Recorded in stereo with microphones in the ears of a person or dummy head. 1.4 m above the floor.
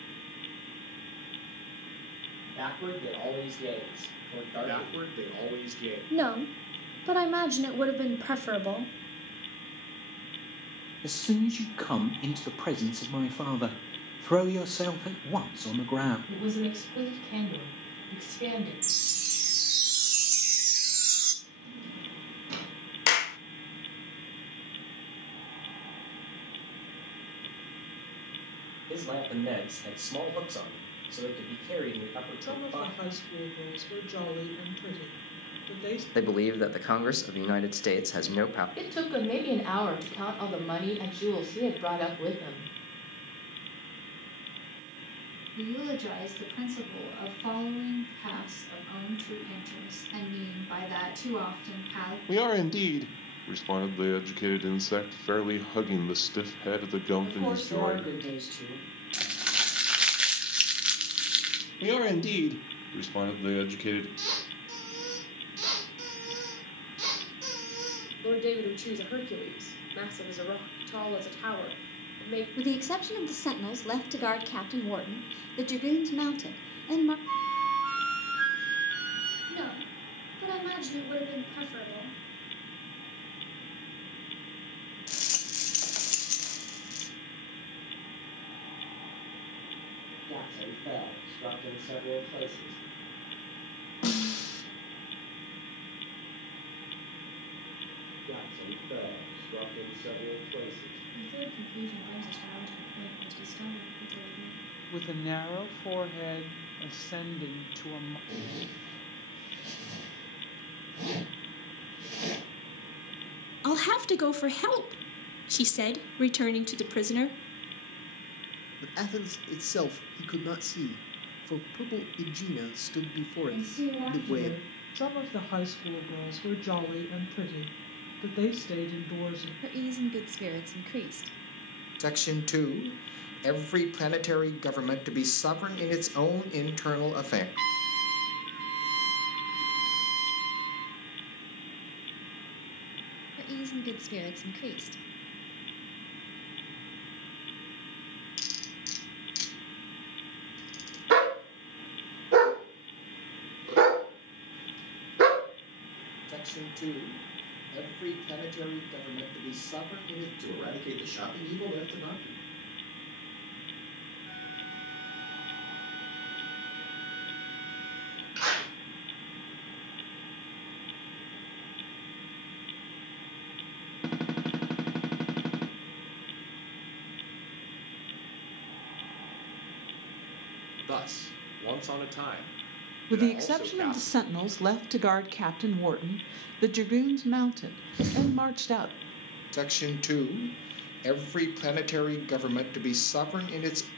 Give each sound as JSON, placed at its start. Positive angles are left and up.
{"t": 2.5, "sound": "a man speaking", "side_deg": -25, "distance_m": 6.0}
{"t": 4.7, "sound": "a man speaking", "side_deg": -70, "distance_m": 1.8}
{"t": 6.1, "sound": "a woman speaking", "side_deg": -15, "distance_m": 1.1}
{"t": 11.0, "sound": "a man speaking", "side_deg": 0, "distance_m": 0.6}
{"t": 16.3, "sound": "a woman speaking", "side_deg": -50, "distance_m": 5.0}
{"t": 18.8, "sound": "a chime", "side_deg": -50, "distance_m": 0.6}
{"t": 21.4, "sound": "a drawer", "side_deg": -75, "distance_m": 1.9}
{"t": 23.1, "sound": "a clap", "side_deg": 65, "distance_m": 0.7}
{"t": 28.9, "sound": "a man speaking", "side_deg": -25, "distance_m": 2.5}
{"t": 32.4, "sound": "a woman speaking", "side_deg": 50, "distance_m": 3.0}
{"t": 36.1, "sound": "a man speaking", "side_deg": 65, "distance_m": 0.8}
{"t": 38.8, "sound": "a woman speaking", "side_deg": 0, "distance_m": 1.8}
{"t": 45.5, "sound": "a woman speaking", "side_deg": -75, "distance_m": 5.0}
{"t": 52.3, "sound": "a man speaking", "side_deg": 25, "distance_m": 0.7}
{"t": 57.2, "sound": "a woman speaking", "side_deg": -30, "distance_m": 4.0}
{"t": 59.1, "sound": "crumpling", "side_deg": -5, "distance_m": 1.1}
{"t": 61.8, "sound": "a man speaking", "side_deg": 40, "distance_m": 0.8}
{"t": 64.2, "sound": "a squeak", "side_deg": -65, "distance_m": 3.0}
{"t": 68.2, "sound": "a woman speaking", "side_deg": 75, "distance_m": 1.6}
{"t": 72.6, "sound": "a woman speaking", "side_deg": 20, "distance_m": 1.0}
{"t": 77.3, "sound": "a flute", "side_deg": -85, "distance_m": 5.0}
{"t": 79.5, "sound": "a woman speaking", "side_deg": -70, "distance_m": 3.0}
{"t": 85.1, "sound": "a rattle", "side_deg": 40, "distance_m": 0.6}
{"t": 90.3, "sound": "a man speaking", "side_deg": -40, "distance_m": 4.0}
{"t": 94.0, "sound": "a snare drum", "side_deg": 70, "distance_m": 1.5}
{"t": 98.3, "sound": "a man speaking", "side_deg": -65, "distance_m": 2.0}
{"t": 101.1, "sound": "a woman speaking", "side_deg": -60, "distance_m": 3.5}
{"t": 104.9, "sound": "a woman speaking", "side_deg": 20, "distance_m": 0.7}
{"t": 108.3, "sound": "a zipper", "side_deg": -55, "distance_m": 6.0}
{"t": 113.6, "sound": "a woman speaking", "side_deg": 60, "distance_m": 0.7}
{"t": 118.8, "sound": "a man speaking", "side_deg": 65, "distance_m": 0.7}
{"t": 123.5, "sound": "a woman speaking", "side_deg": -45, "distance_m": 5.0}
{"t": 125.0, "sound": "a woman speaking", "side_deg": 65, "distance_m": 0.8}
{"t": 129.6, "sound": "a woman speaking", "side_deg": -55, "distance_m": 0.7}
{"t": 132.0, "sound": "a man speaking", "side_deg": 75, "distance_m": 0.9}
{"t": 137.6, "sound": "a trumpet", "side_deg": -60, "distance_m": 1.2}
{"t": 143.4, "sound": "a woman speaking", "side_deg": 55, "distance_m": 0.9}
{"t": 148.4, "sound": "cutlery clinking", "side_deg": 55, "distance_m": 1.2}
{"t": 151.1, "sound": "a dog barking", "side_deg": -60, "distance_m": 1.5}
{"t": 156.3, "sound": "a man speaking", "side_deg": 20, "distance_m": 2.5}
{"t": 160.4, "sound": "a man speaking", "side_deg": -80, "distance_m": 3.0}
{"t": 164.3, "sound": "a flute", "side_deg": -10, "distance_m": 5.0}
{"t": 168.4, "sound": "a clap", "side_deg": -85, "distance_m": 5.0}
{"t": 174.0, "sound": "a gunshot", "side_deg": 0, "distance_m": 0.7}
{"t": 180.9, "sound": "a man speaking", "side_deg": -65, "distance_m": 1.1}
{"t": 183.1, "sound": "a woman speaking", "side_deg": -60, "distance_m": 0.6}
{"t": 187.9, "sound": "a thud", "side_deg": -55, "distance_m": 2.5}
{"t": 189.5, "sound": "a man speaking", "side_deg": 55, "distance_m": 1.0}